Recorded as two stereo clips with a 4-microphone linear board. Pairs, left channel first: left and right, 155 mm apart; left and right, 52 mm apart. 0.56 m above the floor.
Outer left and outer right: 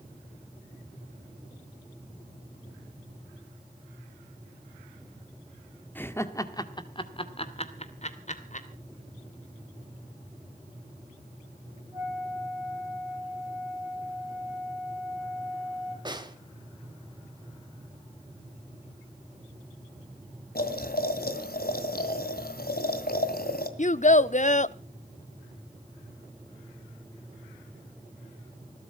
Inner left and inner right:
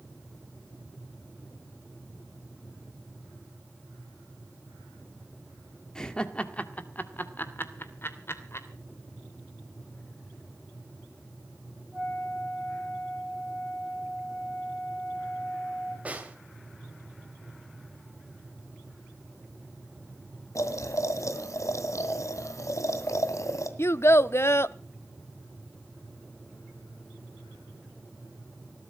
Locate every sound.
6.0 s laughter: 15° left (ahead or behind), 1.6 m; by 8.7 s 55° left (ahead or behind), 3 m
11.9 s a flute: 20° right (ahead or behind), 6.5 m
16.1 s a snare drum: 30° right (ahead or behind), 2 m
20.6 s boiling: 80° left, 1.9 m
23.8 s a child speaking: 55° left (ahead or behind), 0.6 m